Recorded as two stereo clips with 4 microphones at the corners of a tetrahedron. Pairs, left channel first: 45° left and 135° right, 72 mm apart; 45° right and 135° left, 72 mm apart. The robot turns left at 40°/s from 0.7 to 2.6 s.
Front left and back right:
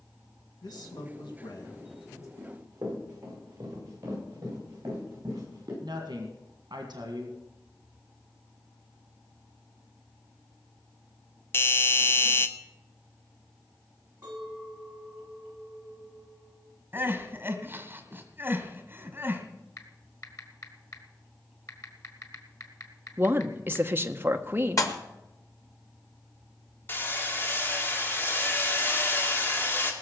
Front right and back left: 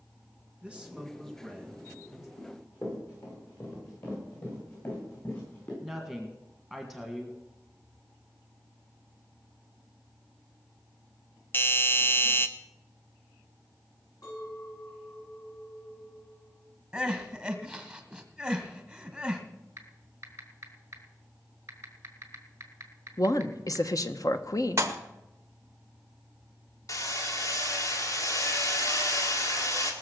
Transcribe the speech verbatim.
This smokeless bread. Nothing, I tell you. One is sufficient for a queen.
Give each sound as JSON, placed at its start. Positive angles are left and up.
{"t": 0.6, "sound": "a man speaking", "azimuth_deg": 65, "distance_m": 2.0}
{"t": 2.4, "sound": "running footsteps", "azimuth_deg": -65, "distance_m": 8.0}
{"t": 5.8, "sound": "a woman speaking", "azimuth_deg": -120, "distance_m": 1.6}
{"t": 11.5, "sound": "a doorbell", "azimuth_deg": 0, "distance_m": 0.9}
{"t": 14.2, "sound": "a clink", "azimuth_deg": -75, "distance_m": 7.5}
{"t": 16.9, "sound": "crying", "azimuth_deg": -145, "distance_m": 1.4}
{"t": 19.8, "sound": "typing on a keyboard", "azimuth_deg": 90, "distance_m": 1.5}
{"t": 23.2, "sound": "a woman speaking", "azimuth_deg": -75, "distance_m": 0.9}
{"t": 24.8, "sound": "a pop", "azimuth_deg": 85, "distance_m": 1.2}
{"t": 26.9, "sound": "hammering", "azimuth_deg": -10, "distance_m": 1.9}